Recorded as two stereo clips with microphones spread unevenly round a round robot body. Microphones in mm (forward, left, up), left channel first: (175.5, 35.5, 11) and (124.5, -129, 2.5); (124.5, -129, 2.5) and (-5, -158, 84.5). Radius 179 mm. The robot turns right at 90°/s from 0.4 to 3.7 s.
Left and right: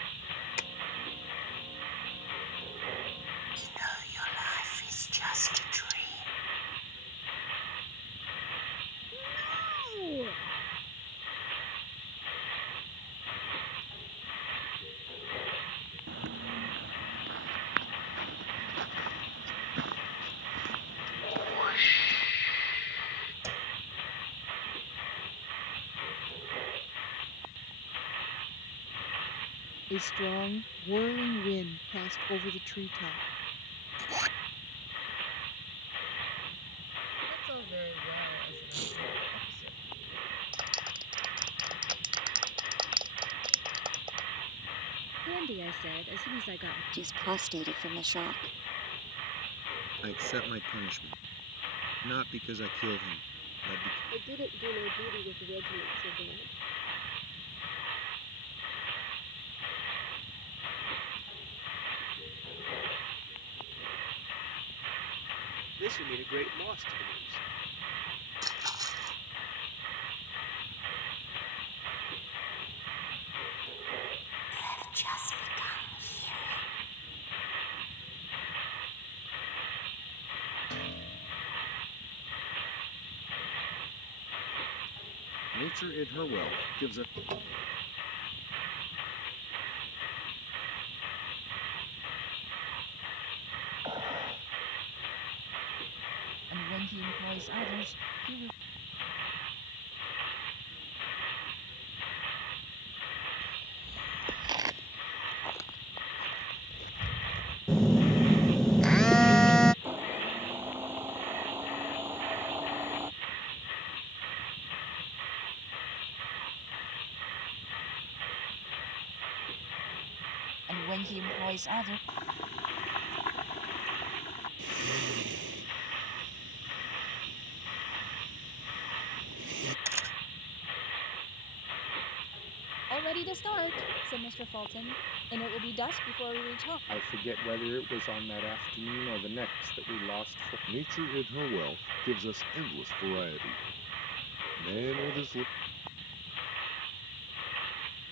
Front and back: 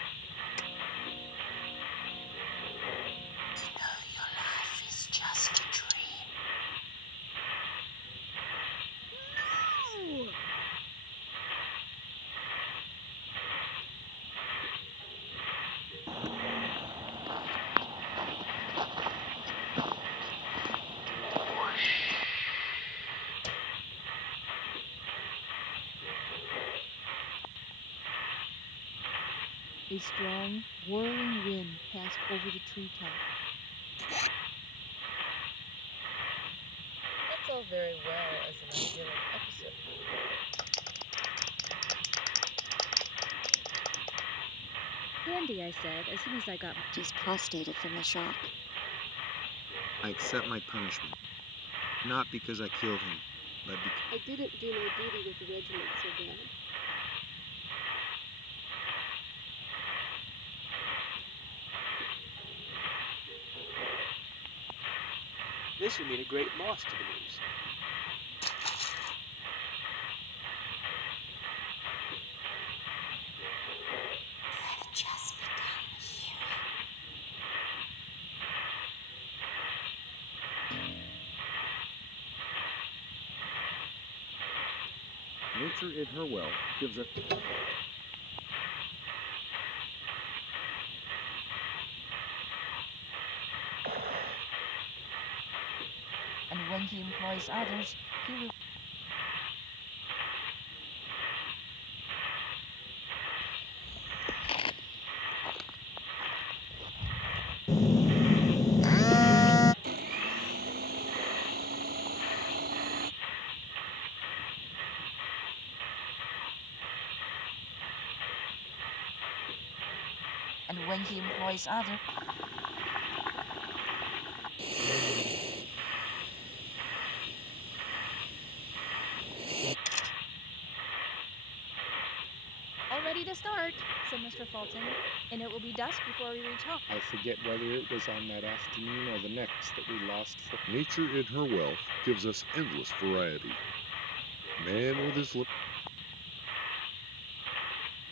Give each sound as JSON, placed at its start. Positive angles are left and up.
{"t": 0.6, "sound": "tapping", "azimuth_deg": 40}
{"t": 3.6, "sound": "whispering", "azimuth_deg": -45}
{"t": 5.6, "sound": "cutlery clinking", "azimuth_deg": -125}
{"t": 9.1, "sound": "a shout", "azimuth_deg": 170}
{"t": 16.1, "sound": "footsteps", "azimuth_deg": -115}
{"t": 21.2, "sound": "a whoosh", "azimuth_deg": 80}
{"t": 23.4, "sound": "a cupboard door", "azimuth_deg": -35}
{"t": 29.9, "sound": "a woman speaking", "azimuth_deg": 50}
{"t": 34.0, "sound": "a zipper", "azimuth_deg": -35}
{"t": 37.3, "sound": "a woman speaking", "azimuth_deg": -150}
{"t": 38.7, "sound": "tearing paper", "azimuth_deg": -125}
{"t": 40.5, "sound": "a clap", "azimuth_deg": -45}
{"t": 45.3, "sound": "a woman speaking", "azimuth_deg": -85}
{"t": 46.9, "sound": "a woman speaking", "azimuth_deg": -40}
{"t": 50.0, "sound": "a man speaking", "azimuth_deg": -85}
{"t": 54.1, "sound": "a woman speaking", "azimuth_deg": -165}
{"t": 65.8, "sound": "a man speaking", "azimuth_deg": -115}
{"t": 68.4, "sound": "a splash", "azimuth_deg": -35}
{"t": 74.5, "sound": "whispering", "azimuth_deg": -10}
{"t": 80.7, "sound": "a piano", "azimuth_deg": 90}
{"t": 85.5, "sound": "a man speaking", "azimuth_deg": 100}
{"t": 87.2, "sound": "a cupboard door", "azimuth_deg": -150}
{"t": 93.8, "sound": "a gunshot", "azimuth_deg": 175}
{"t": 96.5, "sound": "a woman speaking", "azimuth_deg": -100}
{"t": 103.4, "sound": "footsteps", "azimuth_deg": -55}
{"t": 107.7, "sound": "a phone buzzing", "azimuth_deg": -15}
{"t": 109.8, "sound": "a blender", "azimuth_deg": 170}
{"t": 120.7, "sound": "a woman speaking", "azimuth_deg": -60}
{"t": 122.1, "sound": "boiling", "azimuth_deg": 125}
{"t": 124.6, "sound": "snoring", "azimuth_deg": -130}
{"t": 129.8, "sound": "a camera shutter", "azimuth_deg": -30}
{"t": 132.9, "sound": "a woman speaking", "azimuth_deg": 25}
{"t": 136.9, "sound": "a man speaking", "azimuth_deg": 145}
{"t": 140.7, "sound": "a man speaking", "azimuth_deg": -140}